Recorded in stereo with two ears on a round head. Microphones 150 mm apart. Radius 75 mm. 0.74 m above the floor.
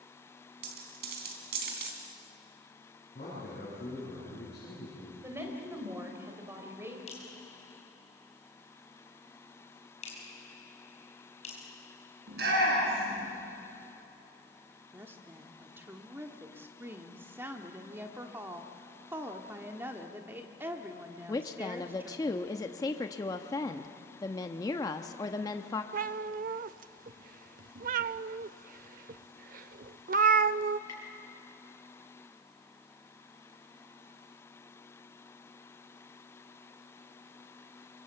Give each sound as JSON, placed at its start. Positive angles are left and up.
{"t": 0.6, "sound": "a dropped coin", "side_deg": -70, "distance_m": 3.5}
{"t": 3.1, "sound": "a man speaking", "side_deg": 50, "distance_m": 9.0}
{"t": 5.2, "sound": "a woman speaking", "side_deg": -15, "distance_m": 4.0}
{"t": 7.1, "sound": "dripping", "side_deg": 40, "distance_m": 6.0}
{"t": 12.3, "sound": "a shout", "side_deg": -70, "distance_m": 8.5}
{"t": 14.9, "sound": "a woman speaking", "side_deg": -15, "distance_m": 1.4}
{"t": 21.3, "sound": "a woman speaking", "side_deg": 20, "distance_m": 0.9}
{"t": 25.9, "sound": "a cat meowing", "side_deg": -55, "distance_m": 0.5}
{"t": 30.9, "sound": "tapping", "side_deg": 25, "distance_m": 6.0}